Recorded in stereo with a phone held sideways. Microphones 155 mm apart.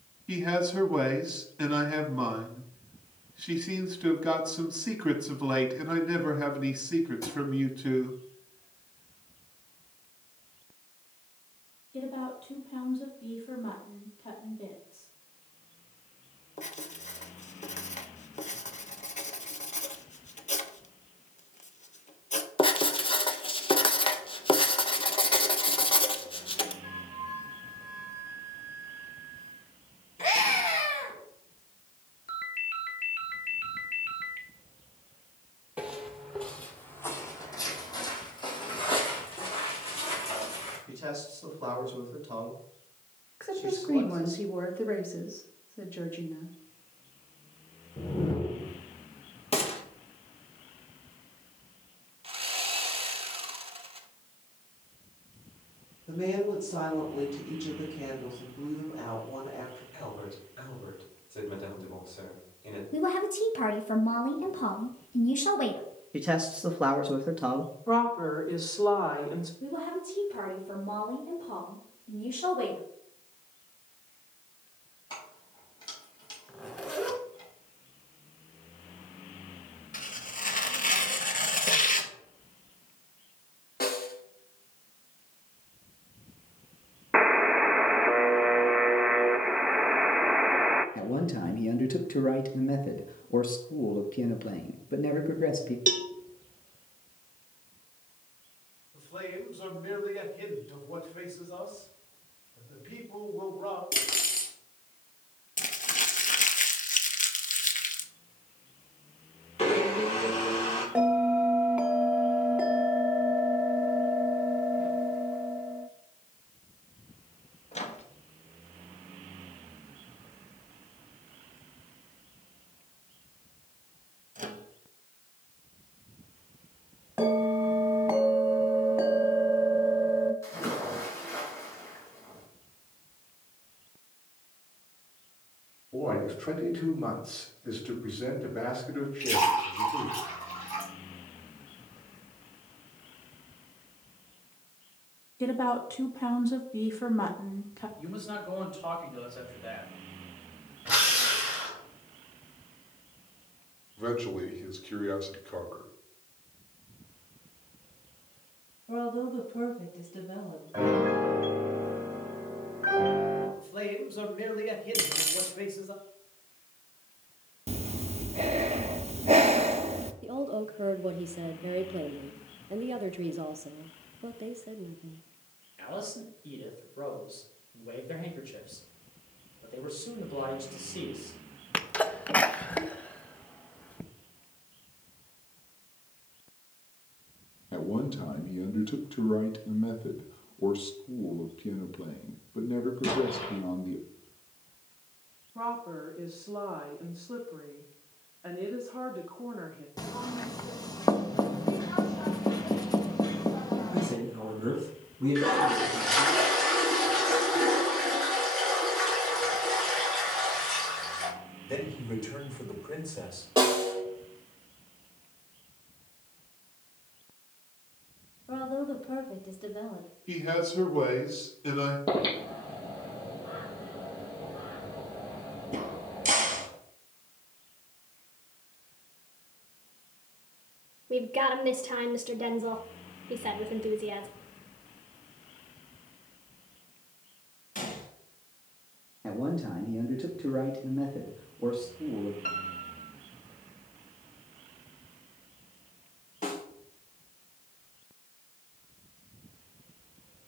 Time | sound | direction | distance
0.3 | a man speaking | 5° right (ahead or behind) | 1.5 m
7.2 | a thud | 20° left (ahead or behind) | 3.5 m
11.9 | a woman speaking | 40° left (ahead or behind) | 1.8 m
16.6 | writing | 50° left (ahead or behind) | 0.7 m
22.6 | writing | 35° left (ahead or behind) | 0.7 m
26.8 | a flute | 25° right (ahead or behind) | 5 m
30.2 | a scream | 60° left (ahead or behind) | 3.5 m
32.3 | a ringtone | 80° left | 1.3 m
35.8 | footsteps | 10° right (ahead or behind) | 1.2 m
40.9 | a man speaking | 25° right (ahead or behind) | 3.5 m
43.4 | a woman speaking | 15° left (ahead or behind) | 1.8 m
48.0 | a whoosh | 30° left (ahead or behind) | 1.1 m
49.5 | a gunshot | 40° left (ahead or behind) | 1.2 m
52.2 | sawing | 40° right (ahead or behind) | 0.9 m
56.1 | a woman speaking | 50° left (ahead or behind) | 4.5 m
59.9 | a man speaking | 40° left (ahead or behind) | 5.5 m
62.9 | a woman speaking | 55° left (ahead or behind) | 0.9 m
66.1 | a man speaking | 10° right (ahead or behind) | 0.8 m
67.9 | a woman speaking | 25° left (ahead or behind) | 2.0 m
69.6 | a woman speaking | 75° left (ahead or behind) | 4 m
75.1 | keys jangling | 30° left (ahead or behind) | 4.5 m
76.5 | a zipper | 5° left (ahead or behind) | 2.5 m
79.9 | tearing paper | 60° left (ahead or behind) | 0.9 m
83.8 | a snare drum | 80° left | 0.8 m
87.1 | a buzzer | 5° right (ahead or behind) | 0.5 m
91.0 | a man speaking | 65° left (ahead or behind) | 1.2 m
95.9 | a cowbell | 55° right (ahead or behind) | 0.8 m
98.9 | a man speaking | 45° left (ahead or behind) | 5.5 m
103.9 | cutlery clinking | 65° left (ahead or behind) | 1.3 m
105.6 | crumpling | 60° left (ahead or behind) | 0.8 m
109.6 | a blender | 40° left (ahead or behind) | 3 m
111.0 | a bell | 10° right (ahead or behind) | 0.9 m
117.7 | a microwave | 45° left (ahead or behind) | 0.9 m
124.3 | a microwave | 55° right (ahead or behind) | 0.9 m
127.2 | a bell | 15° right (ahead or behind) | 1.3 m
130.4 | a splash | 20° left (ahead or behind) | 4 m
135.9 | a man speaking | 5° left (ahead or behind) | 5 m
139.2 | a splash | 50° left (ahead or behind) | 4.5 m
145.4 | a woman speaking | 20° left (ahead or behind) | 1.5 m
148.0 | a man speaking | 5° left (ahead or behind) | 5 m
150.8 | a drill | 10° right (ahead or behind) | 5.5 m
154.0 | a man speaking | 5° left (ahead or behind) | 2.5 m
158.9 | a woman speaking | 55° left (ahead or behind) | 4.5 m
160.7 | a piano | 20° right (ahead or behind) | 2.5 m
163.6 | a man speaking | 65° left (ahead or behind) | 2.5 m
164.9 | cutlery clinking | 15° right (ahead or behind) | 1.0 m
167.7 | breathing | 45° right (ahead or behind) | 0.5 m
170.2 | a woman speaking | 45° right (ahead or behind) | 0.6 m
175.8 | a man speaking | 75° left (ahead or behind) | 3 m
181.7 | a sneeze | 10° left (ahead or behind) | 0.6 m
187.7 | a man speaking | 35° left (ahead or behind) | 1.2 m
193.0 | an explosion | 40° left (ahead or behind) | 4 m
195.6 | a woman speaking | 15° right (ahead or behind) | 1.3 m
200.0 | knocking | 25° left (ahead or behind) | 0.7 m
203.9 | a man speaking | 25° right (ahead or behind) | 5.5 m
205.3 | a toilet flushing | centre (ahead or behind) | 4 m
211.7 | a man speaking | 30° left (ahead or behind) | 3.5 m
213.6 | a snare drum | 30° right (ahead or behind) | 4 m
218.5 | a woman speaking | 30° left (ahead or behind) | 1.8 m
220.3 | a man speaking | 45° left (ahead or behind) | 3 m
222.1 | breathing | 25° left (ahead or behind) | 4.5 m
225.7 | a crack | 55° right (ahead or behind) | 1.1 m
231.1 | a woman speaking | 45° right (ahead or behind) | 0.7 m
237.8 | a gunshot | 60° left (ahead or behind) | 1.4 m
239.2 | a man speaking | 5° left (ahead or behind) | 1.6 m
242.4 | a piano | 60° left (ahead or behind) | 0.9 m
246.4 | a snare drum | 60° left (ahead or behind) | 4 m